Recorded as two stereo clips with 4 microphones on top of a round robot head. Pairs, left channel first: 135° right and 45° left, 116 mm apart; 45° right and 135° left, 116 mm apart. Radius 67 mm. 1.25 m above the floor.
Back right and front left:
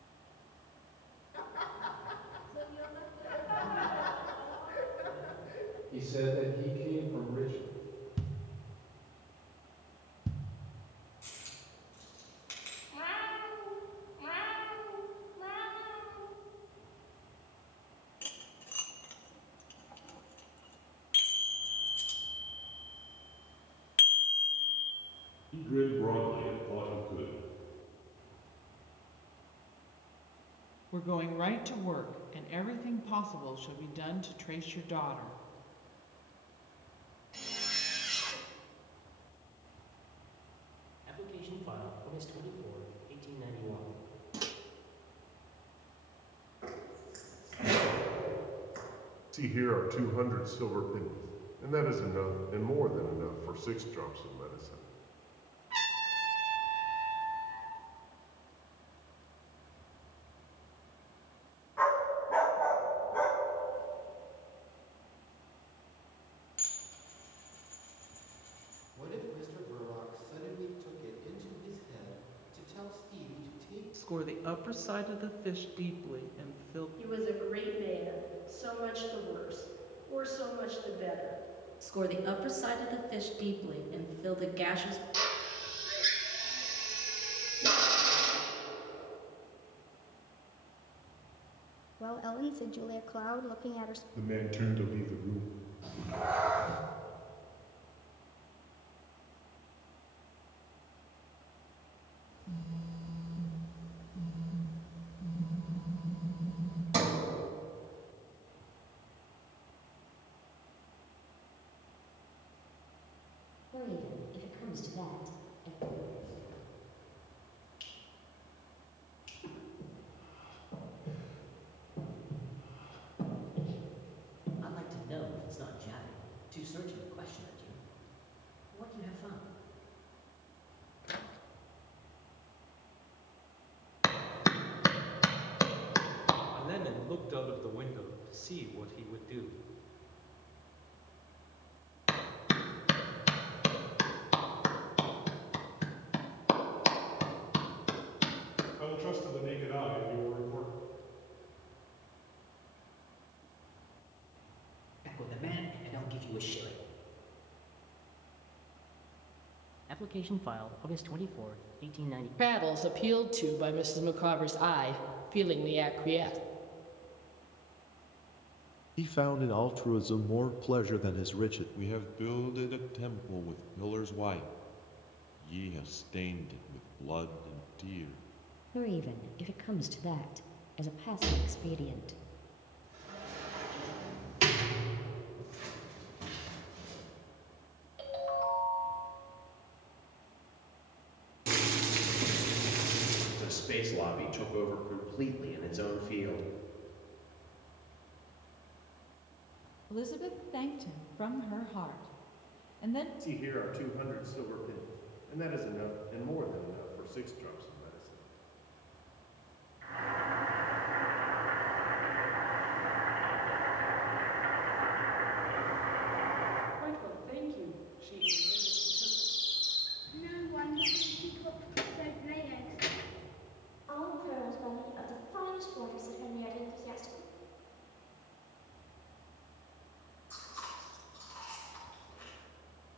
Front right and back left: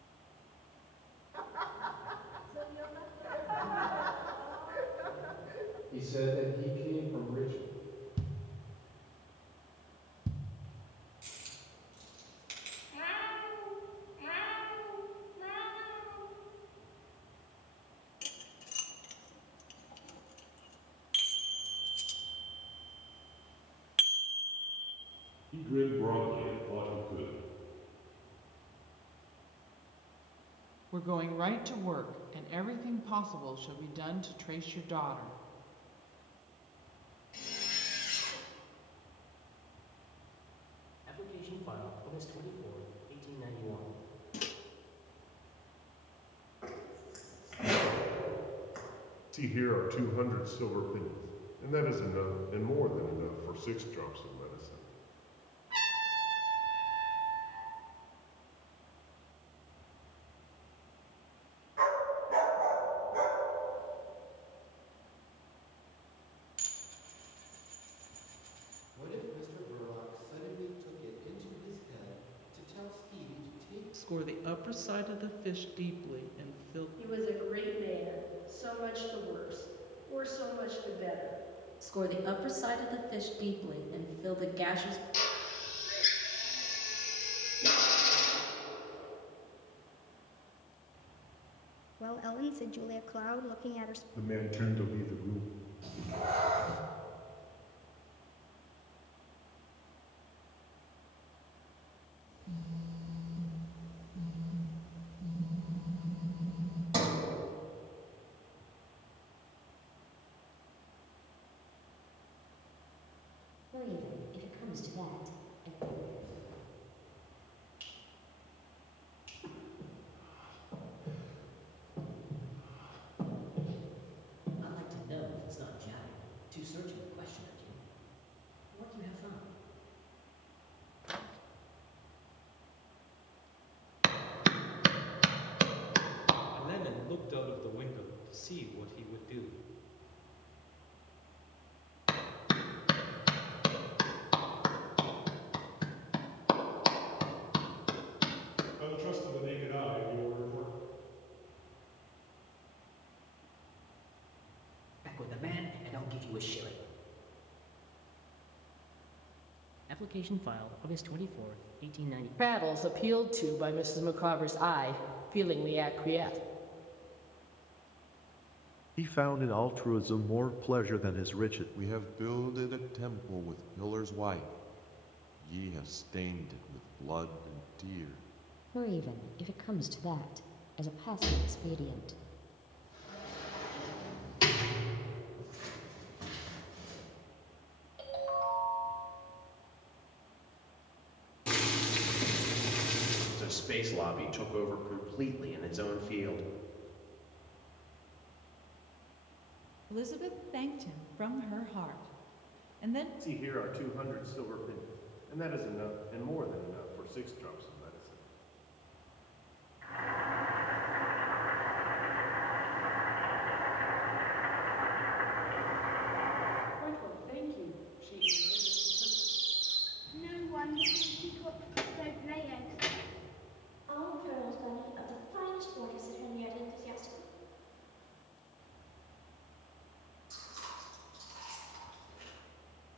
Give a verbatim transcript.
He said that he came from Richmond. He grinned broadly and thought he could. We're going right to work, and everything possible shall be done to trace your daughter. Application filed August twenty-fourth, eighteen ninety-one. See, here are two hundred silver pennies, and that is enough, and more than enough, for six drops of medicine. What if Mister Verloc suddenly took it into his head to tell Stevie to take... Score the upper side of the fish deeply and fill... He was a great man. So much the worse, or so much the better. Score the upper side of the fish deeply and fill the gashes... Well, Ellen, said Julia Cloud, looking at her... The man turned to leave the room. Or even, if it comes to that, I'd like to know if it's not jabbing. Too searching a question or two. What do you have found? Llewellyn looked out of the window to see what he would do. I will trust to the naked eye of your report. Back with the man, and I'll give you a shilling. Application filed August twenty-fourth, eighteen ninety. Traddles, appealed to by Missus McCarver's eye, feelingly acquiesced. He found in altruism more pleasure than his riches. We have builded a temple with pillars white. Ye have stained it with blood and tears. Or even, if it comes to that, as a passing expedient. The space lobby took over completely in its own field. Elizabeth thanked him from her heart, and then... See, here are two hundred silver pennies, and that is enough, and more than enough, for six drops of medicine. Quite well, thank you, she answered as she took... No wonder she got red legs. All pearls, Bunny, of the finest water, said Henrietta enthusiastically.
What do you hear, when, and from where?
1.3 s laughter: 155° right, 1.2 m
5.9 s a man speaking: 75° left, 3 m
8.2 s a thud: 130° left, 0.7 m
11.2 s a dropped coin: 155° left, 5 m
12.9 s a cat meowing: 80° right, 1.9 m
18.2 s cutlery clinking: 65° right, 0.8 m
21.1 s a chime: 140° right, 1.3 m
25.5 s a man speaking: 175° right, 2.5 m
30.9 s a woman speaking: 170° right, 0.9 m
37.3 s a zipper: 45° right, 1.5 m
41.1 s a man speaking: 20° left, 4 m
44.3 s a microwave: 15° right, 0.7 m
46.6 s a zipper: 50° left, 5.5 m
49.3 s a man speaking: 20° right, 1.7 m
55.7 s a trumpet: 85° left, 2 m
61.8 s a dog barking: 150° left, 4 m
66.6 s dishes clattering: 155° left, 1.8 m
69.0 s a man speaking: 95° left, 5.5 m
73.9 s a woman speaking: 120° left, 1.1 m
77.0 s a woman speaking: 85° left, 3.5 m
81.8 s a woman speaking: 75° left, 2.5 m
85.1 s a drill: 10° right, 2 m
92.0 s a woman speaking: 75° right, 0.6 m
94.2 s a man speaking: 25° left, 2 m
95.8 s a cat meowing: 115° left, 0.9 m
102.3 s a phone buzzing: 155° left, 6.5 m
106.9 s a sliding door: 85° left, 5 m
113.7 s a woman speaking: 175° left, 4.5 m
115.8 s a finger snap: 150° right, 4 m
119.4 s breathing: 155° right, 3.5 m
124.6 s a man speaking: 145° left, 4 m
131.0 s a microwave: 140° right, 0.6 m
134.0 s a clap: 160° left, 0.8 m
136.5 s a man speaking: 25° right, 1.6 m
142.1 s a clap: 100° right, 0.9 m
148.8 s a man speaking: 150° left, 5 m
155.0 s a man speaking: 155° right, 3 m
159.9 s a man speaking: 125° left, 0.7 m
162.4 s a woman speaking: 65° left, 0.9 m
169.0 s a man speaking: 115° right, 0.5 m
171.8 s a man speaking: 165° right, 0.5 m
178.7 s a woman speaking: 100° right, 0.6 m
181.2 s a rattle: 10° left, 2.5 m
185.4 s scissors: 80° left, 5.5 m
188.0 s a ringtone: 80° left, 2.5 m
191.5 s boiling: 35° left, 2.5 m
193.4 s a man speaking: 140° right, 2.5 m
199.9 s a woman speaking: 170° left, 0.9 m
203.2 s a man speaking: 120° right, 2.5 m
209.8 s boiling: 65° left, 5.5 m
216.7 s a woman speaking: 25° left, 3.5 m
218.2 s a bird: 170° left, 1.6 m
220.1 s a child speaking: 125° right, 1.3 m
223.9 s a woman speaking: 165° left, 5 m
230.3 s chewing: 150° left, 6.5 m